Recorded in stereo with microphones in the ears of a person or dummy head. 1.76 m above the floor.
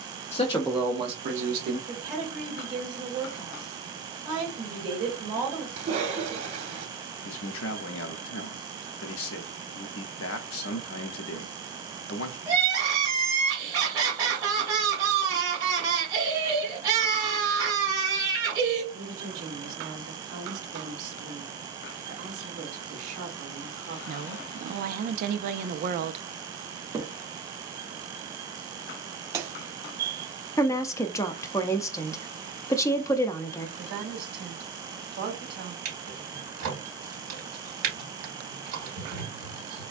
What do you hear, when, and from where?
0.3 s a man speaking: 40° left (ahead or behind), 0.7 m; by 1.8 s 60° right (ahead or behind), 1.4 m
1.9 s a woman speaking: 30° right (ahead or behind), 1.8 m
5.8 s a cough: 50° right (ahead or behind), 2.5 m
7.2 s a man speaking: 90° left, 0.8 m
12.5 s crying: 25° right (ahead or behind), 1.6 m
18.9 s a woman speaking: 55° right (ahead or behind), 1.7 m
24.1 s a woman speaking: 50° right (ahead or behind), 0.5 m
26.9 s a crack: 20° right (ahead or behind), 0.7 m
30.6 s a woman speaking: 15° left (ahead or behind), 0.5 m
33.8 s a woman speaking: 60° right (ahead or behind), 2 m
35.9 s a drawer: 55° right (ahead or behind), 2.5 m